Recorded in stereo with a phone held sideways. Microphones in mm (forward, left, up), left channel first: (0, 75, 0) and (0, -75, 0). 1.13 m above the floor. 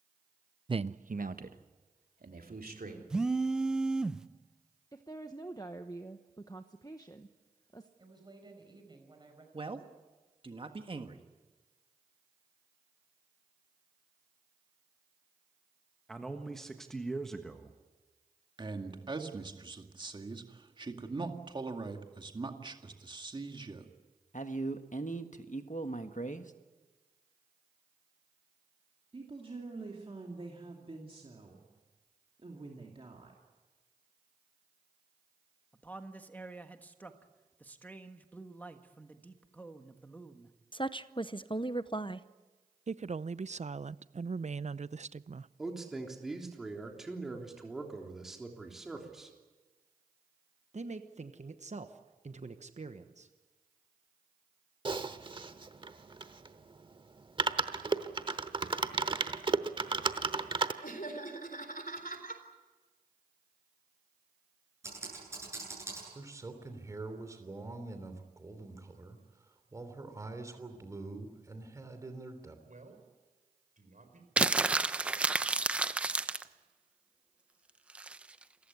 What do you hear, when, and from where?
0.7 s a man speaking: 30° right (ahead or behind), 0.5 m; by 3.0 s 80° right, 4 m
3.1 s a phone buzzing: 5° right (ahead or behind), 0.7 m
4.9 s a woman speaking: 25° left (ahead or behind), 0.9 m
8.0 s a woman speaking: 30° right (ahead or behind), 5 m
9.5 s a man speaking: 35° right (ahead or behind), 1.6 m
16.1 s a man speaking: centre (ahead or behind), 1.4 m
18.6 s a man speaking: 30° right (ahead or behind), 2 m
24.3 s a man speaking: 55° left (ahead or behind), 1.4 m
29.1 s a woman speaking: 40° right (ahead or behind), 3 m
35.7 s a man speaking: 10° left (ahead or behind), 1.5 m
40.7 s a woman speaking: 35° left (ahead or behind), 0.7 m
42.9 s a woman speaking: 50° right (ahead or behind), 0.5 m
45.6 s a man speaking: 5° right (ahead or behind), 3.5 m
50.7 s a man speaking: 50° right (ahead or behind), 1.2 m
54.9 s typing on a keyboard: 35° right (ahead or behind), 0.9 m
60.8 s laughter: 70° left (ahead or behind), 4 m
64.8 s typing on a keyboard: 15° right (ahead or behind), 10 m
66.2 s a man speaking: 20° right (ahead or behind), 3 m
72.7 s a man speaking: 60° right (ahead or behind), 5 m
74.4 s crumpling: 10° right (ahead or behind), 0.7 m